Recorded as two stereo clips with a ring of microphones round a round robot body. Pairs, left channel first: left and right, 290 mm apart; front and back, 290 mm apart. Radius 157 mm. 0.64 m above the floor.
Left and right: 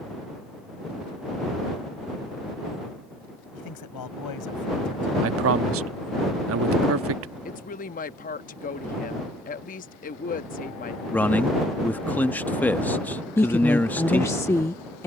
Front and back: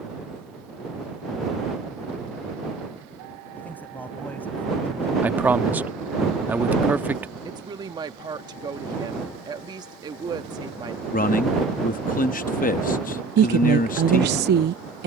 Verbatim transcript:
I promised. And with perfect... It's really my part to go to him. At least it would save my... Running with clenched fists to the nearest team.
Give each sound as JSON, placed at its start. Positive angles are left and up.
{"t": 3.5, "sound": "a man speaking", "azimuth_deg": 85}
{"t": 5.2, "sound": "a man speaking", "azimuth_deg": -100}
{"t": 7.5, "sound": "a woman speaking", "azimuth_deg": 115}
{"t": 11.1, "sound": "a man speaking", "azimuth_deg": 15}
{"t": 13.4, "sound": "a woman speaking", "azimuth_deg": 165}